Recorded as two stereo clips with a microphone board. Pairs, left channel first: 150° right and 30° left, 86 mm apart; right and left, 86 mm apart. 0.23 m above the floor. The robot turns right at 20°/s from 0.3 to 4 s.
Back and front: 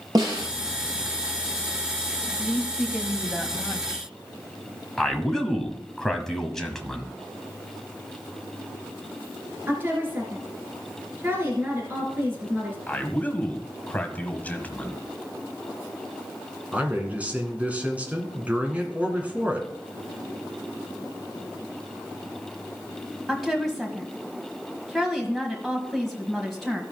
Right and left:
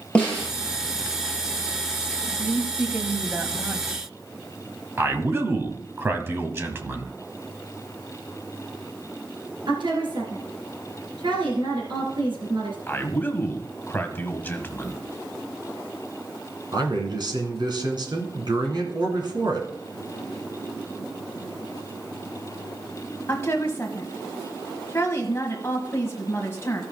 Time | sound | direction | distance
0.1 | a snare drum | 10° right | 4.5 m
2.3 | a woman speaking | 105° left | 1.0 m
5.0 | a man speaking | 125° left | 1.3 m
9.7 | a woman speaking | 90° left | 3 m
12.9 | a man speaking | 110° right | 1.1 m
16.7 | a man speaking | 100° left | 2.5 m
23.3 | a woman speaking | 65° right | 1.4 m